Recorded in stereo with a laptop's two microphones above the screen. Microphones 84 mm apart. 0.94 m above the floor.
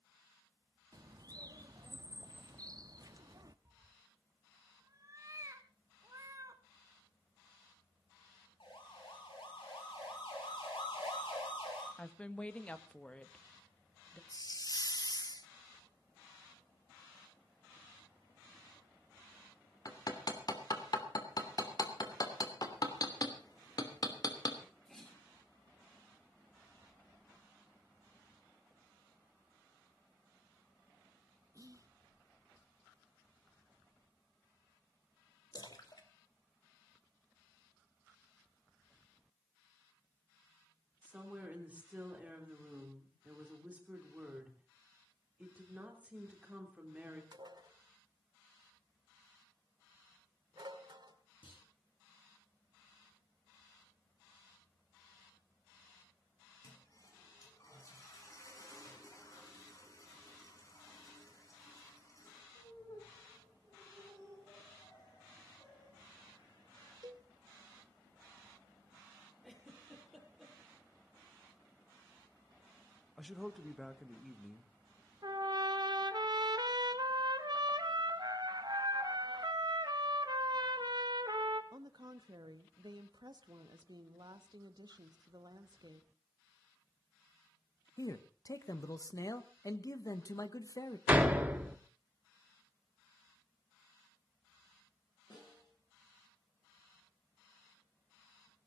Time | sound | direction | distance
0.9 | a bird | 45° right (ahead or behind) | 0.8 m
3.6 | a cat meowing | 40° right (ahead or behind) | 1.4 m
8.6 | a siren | 75° left (ahead or behind) | 7.5 m
12.0 | a woman speaking | 15° left (ahead or behind) | 1.4 m
14.3 | a hiss | 50° left (ahead or behind) | 0.8 m
19.9 | hammering | 50° left (ahead or behind) | 3 m
24.6 | a sneeze | 10° left (ahead or behind) | 7 m
31.6 | whispering | 45° right (ahead or behind) | 0.5 m
35.5 | a splash | 55° left (ahead or behind) | 2.5 m
41.0 | a woman speaking | 15° right (ahead or behind) | 3 m
47.3 | dishes clattering | 60° right (ahead or behind) | 1.7 m
51.4 | a clunk | 85° left | 8 m
56.6 | a toilet flushing | 45° left (ahead or behind) | 4.5 m
62.5 | laughter | 55° left (ahead or behind) | 6 m
67.0 | a cowbell | 55° right (ahead or behind) | 1.4 m
69.4 | a giggle | centre (ahead or behind) | 6.5 m
73.2 | a man speaking | centre (ahead or behind) | 1.1 m
75.2 | a trumpet | 60° right (ahead or behind) | 1.3 m
81.7 | a woman speaking | 55° right (ahead or behind) | 1.1 m
88.0 | a man speaking | 45° left (ahead or behind) | 1.2 m
91.1 | a door slam | 20° right (ahead or behind) | 1.4 m
95.3 | a snare drum | 55° left (ahead or behind) | 8.5 m